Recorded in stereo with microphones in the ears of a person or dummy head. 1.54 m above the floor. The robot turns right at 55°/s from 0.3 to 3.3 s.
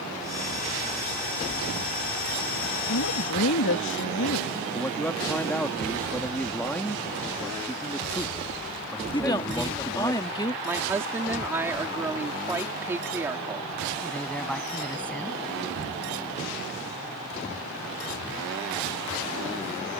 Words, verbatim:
Blame the tree. What you have to find out is whether he is lying or speaking the truth. You don't I am guilty. My husband and I are growing quite patriarchal. Do they thereby commit a sin?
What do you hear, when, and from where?
2.9 s a woman speaking: 80° left; by 4.6 s 60° left (ahead or behind)
4.7 s a man speaking: 10° left (ahead or behind)
9.1 s a woman speaking: 20° left (ahead or behind)
10.6 s a woman speaking: 10° right (ahead or behind)
14.0 s a man speaking: 10° left (ahead or behind)